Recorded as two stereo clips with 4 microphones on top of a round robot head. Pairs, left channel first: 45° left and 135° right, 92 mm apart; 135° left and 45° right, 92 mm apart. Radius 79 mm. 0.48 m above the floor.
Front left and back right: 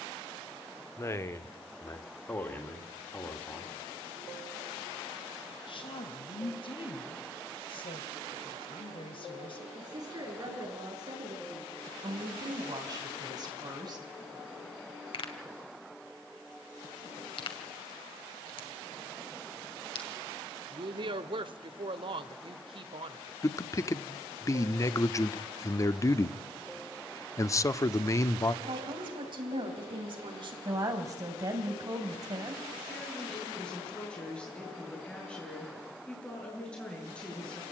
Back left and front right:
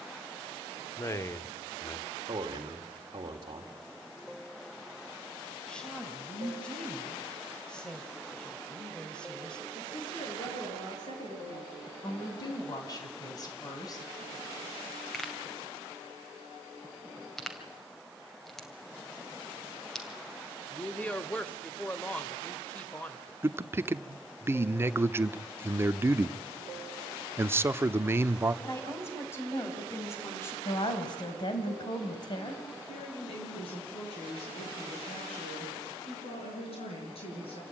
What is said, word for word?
Nee, nee. Dat wel in, dat wel fijn. Sean, what are you doing? Said, I'm very serious. The sister is up there while I said it. Only do wash your face first. You'll be our work before long, but you keep on. Should the picket be negligent in their duty and suffer the main body? I always want to know the things for the ship. Well, I was still dead when they told me, Ted. Fearing the influence of tortures if he were captured, he thought of returning to his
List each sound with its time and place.
1.0 s a man speaking: 90° left, 1.4 m
2.3 s a man speaking: 15° right, 2.0 m
5.7 s a woman speaking: 55° left, 2.5 m
9.8 s a woman speaking: straight behind, 8 m
12.0 s a woman speaking: 175° right, 4.5 m
15.1 s a pop: 50° left, 2.5 m
20.7 s a woman speaking: 150° right, 1.7 m
23.4 s a man speaking: 10° left, 0.9 m
28.6 s a woman speaking: 160° right, 4.5 m
30.6 s a woman speaking: 175° left, 3.5 m
32.9 s a woman speaking: 120° left, 9 m